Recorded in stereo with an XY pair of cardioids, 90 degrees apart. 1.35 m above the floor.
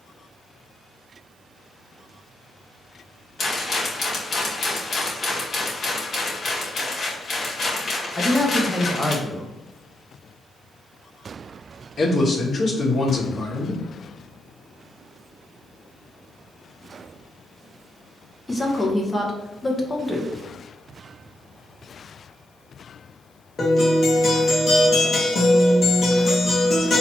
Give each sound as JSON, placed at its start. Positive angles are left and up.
{"t": 3.4, "sound": "a rattle", "azimuth_deg": 40, "distance_m": 2.0}
{"t": 8.2, "sound": "a man speaking", "azimuth_deg": 5, "distance_m": 1.2}
{"t": 12.0, "sound": "a man speaking", "azimuth_deg": 45, "distance_m": 2.0}
{"t": 18.5, "sound": "a woman speaking", "azimuth_deg": 15, "distance_m": 1.3}
{"t": 23.6, "sound": "a guitar", "azimuth_deg": 35, "distance_m": 1.5}